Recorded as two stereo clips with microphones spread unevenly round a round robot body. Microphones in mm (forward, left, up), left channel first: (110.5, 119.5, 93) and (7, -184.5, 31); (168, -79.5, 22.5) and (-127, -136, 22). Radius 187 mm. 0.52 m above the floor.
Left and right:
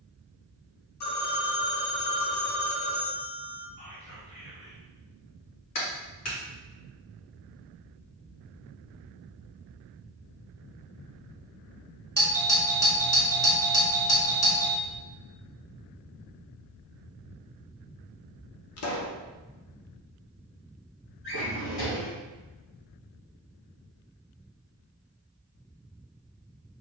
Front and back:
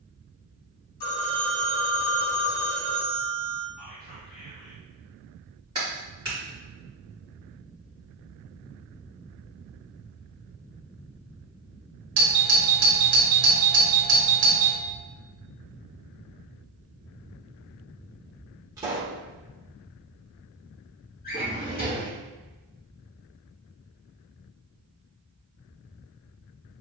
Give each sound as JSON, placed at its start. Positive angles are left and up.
{"t": 1.0, "sound": "a phone ringing", "azimuth_deg": 35, "distance_m": 1.1}
{"t": 3.8, "sound": "whispering", "azimuth_deg": 100, "distance_m": 1.8}
{"t": 5.8, "sound": "a clap", "azimuth_deg": 115, "distance_m": 1.8}
{"t": 12.2, "sound": "a doorbell", "azimuth_deg": 160, "distance_m": 1.5}
{"t": 18.8, "sound": "a pop", "azimuth_deg": 115, "distance_m": 0.7}
{"t": 21.2, "sound": "a drawer", "azimuth_deg": 75, "distance_m": 2.0}